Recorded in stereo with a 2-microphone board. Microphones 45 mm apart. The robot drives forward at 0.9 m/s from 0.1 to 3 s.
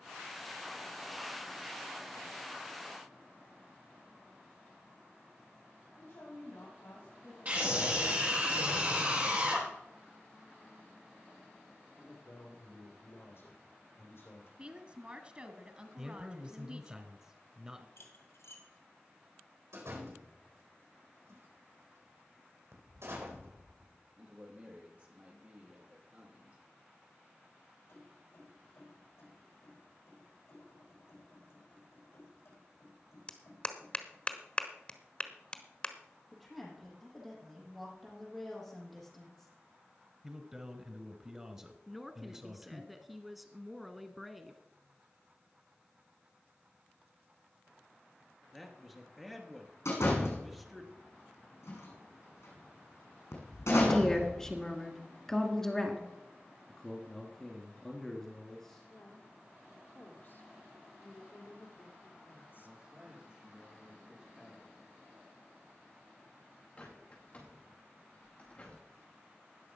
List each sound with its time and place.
6.0 s a woman speaking: 65° left (ahead or behind), 5.5 m
7.5 s a scream: 35° right (ahead or behind), 6 m
12.0 s a man speaking: 60° left (ahead or behind), 7 m
14.6 s a woman speaking: 25° right (ahead or behind), 1.5 m
16.0 s a man speaking: 15° right (ahead or behind), 1.1 m
18.0 s cutlery clinking: 70° left (ahead or behind), 2.5 m
19.7 s a door slam: 75° right (ahead or behind), 4.5 m
24.2 s a man speaking: 30° right (ahead or behind), 5 m
27.9 s keys jangling: 65° left (ahead or behind), 6 m
33.3 s a clap: 25° left (ahead or behind), 1.2 m
36.3 s a woman speaking: centre (ahead or behind), 5 m
40.2 s a man speaking: 15° right (ahead or behind), 1.2 m
41.9 s a woman speaking: 5° right (ahead or behind), 1.1 m
48.5 s a man speaking: 5° right (ahead or behind), 2 m
49.9 s a door slam: 75° left (ahead or behind), 5.5 m
53.7 s a woman speaking: 10° left (ahead or behind), 1.9 m
56.7 s a man speaking: 5° left (ahead or behind), 1.7 m
58.9 s a woman speaking: 50° left (ahead or behind), 2 m
62.6 s a man speaking: 20° right (ahead or behind), 6 m
66.8 s a bird: 30° left (ahead or behind), 4.5 m